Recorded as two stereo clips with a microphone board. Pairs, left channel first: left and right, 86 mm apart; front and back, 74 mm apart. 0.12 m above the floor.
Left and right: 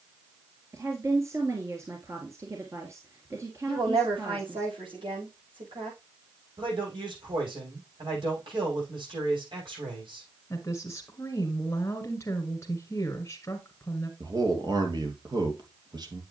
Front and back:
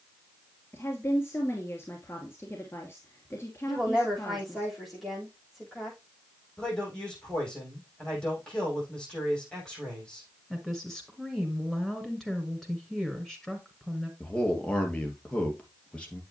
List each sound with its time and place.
0.7 s a woman speaking: 45° right, 2 m
3.7 s a woman speaking: 90° right, 8.5 m
6.6 s a man speaking: 75° right, 7.5 m
10.5 s a woman speaking: 85° left, 1.8 m
14.2 s a man speaking: 70° right, 2.5 m